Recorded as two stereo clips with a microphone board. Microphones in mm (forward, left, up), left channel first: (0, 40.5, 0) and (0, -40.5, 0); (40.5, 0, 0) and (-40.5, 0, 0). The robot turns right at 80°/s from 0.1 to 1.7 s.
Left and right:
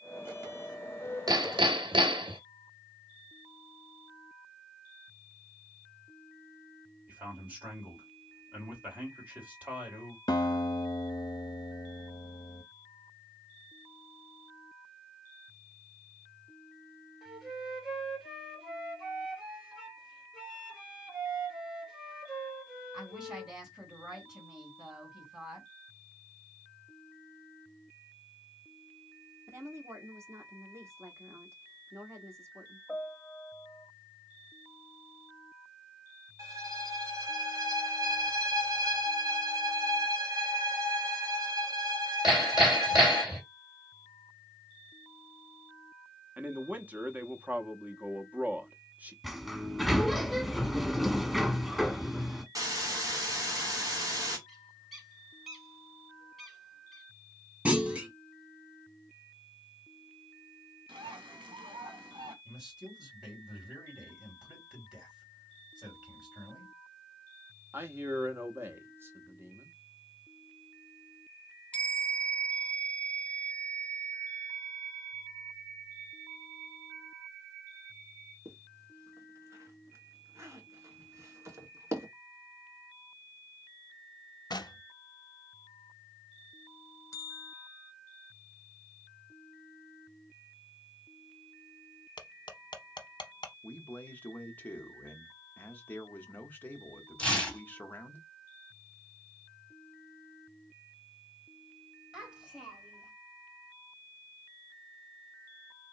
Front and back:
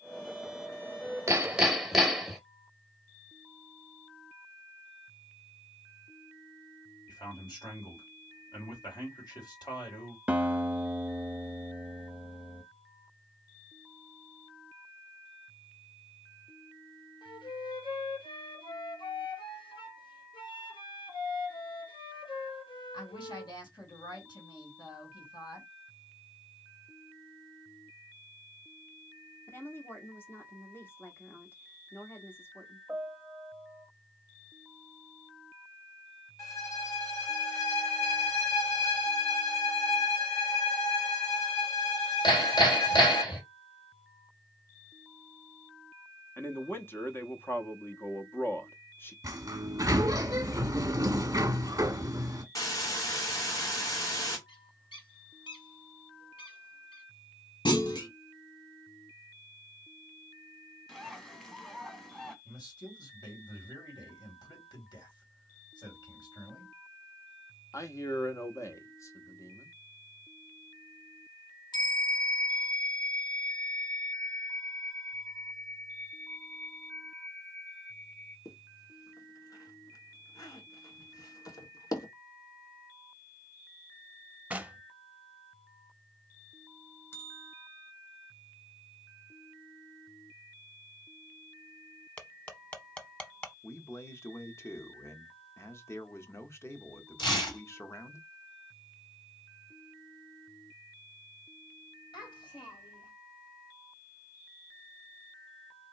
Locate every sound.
1.3 s hammering: 130° right, 0.7 m; by 2.4 s 95° right, 0.7 m
7.1 s a man speaking: 20° right, 2.5 m
10.3 s a guitar: 105° left, 0.6 m
17.2 s a flute: 10° right, 2 m
22.9 s a woman speaking: 10° right, 3 m
29.5 s a woman speaking: 50° right, 1.1 m
32.9 s a piano: 145° left, 0.8 m
36.4 s a violin: 45° right, 2 m
42.2 s hammering: 15° right, 2.5 m
46.4 s a man speaking: 35° right, 0.7 m
49.2 s a sliding door: 175° right, 1.2 m
52.5 s a hiss: 45° right, 1.9 m
54.5 s a bird: straight ahead, 1.2 m
57.6 s a clunk: 15° right, 1.1 m
60.9 s a bird: 85° right, 1.1 m
62.5 s a man speaking: 10° right, 3 m
67.7 s a man speaking: 35° right, 0.8 m
71.7 s a bell: 15° left, 1.5 m
78.5 s a zipper: 35° right, 1.6 m
84.5 s knocking: 110° left, 0.5 m
87.1 s a bell: 50° left, 0.9 m
92.2 s cutlery clinking: 70° left, 0.9 m
93.6 s a man speaking: 30° left, 0.8 m
97.2 s tearing paper: 10° left, 2.0 m
102.1 s a child speaking: 10° right, 2.5 m